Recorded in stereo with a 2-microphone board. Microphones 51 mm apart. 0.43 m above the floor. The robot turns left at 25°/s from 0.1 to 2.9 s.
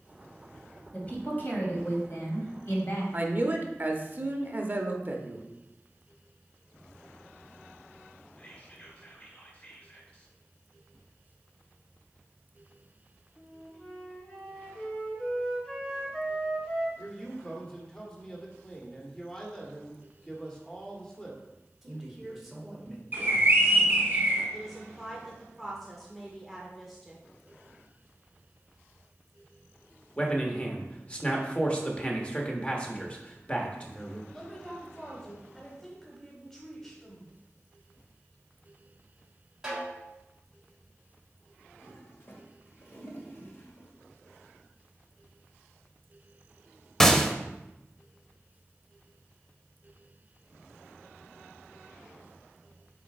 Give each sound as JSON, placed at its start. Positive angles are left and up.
{"t": 0.9, "sound": "a woman speaking", "azimuth_deg": 150, "distance_m": 2.0}
{"t": 3.1, "sound": "a man speaking", "side_deg": -40, "distance_m": 0.9}
{"t": 8.4, "sound": "whispering", "side_deg": 30, "distance_m": 1.5}
{"t": 13.4, "sound": "a flute", "side_deg": 15, "distance_m": 1.7}
{"t": 17.0, "sound": "a man speaking", "side_deg": 15, "distance_m": 1.3}
{"t": 21.8, "sound": "a man speaking", "side_deg": -5, "distance_m": 1.6}
{"t": 23.1, "sound": "a bird", "side_deg": -35, "distance_m": 1.8}
{"t": 24.5, "sound": "a woman speaking", "side_deg": 0, "distance_m": 0.9}
{"t": 30.2, "sound": "a man speaking", "side_deg": 25, "distance_m": 1.1}
{"t": 34.3, "sound": "a woman speaking", "side_deg": 10, "distance_m": 1.4}
{"t": 39.6, "sound": "a snare drum", "side_deg": -15, "distance_m": 3.0}
{"t": 41.8, "sound": "a toilet flushing", "side_deg": 55, "distance_m": 1.7}
{"t": 47.0, "sound": "a gunshot", "side_deg": 10, "distance_m": 0.5}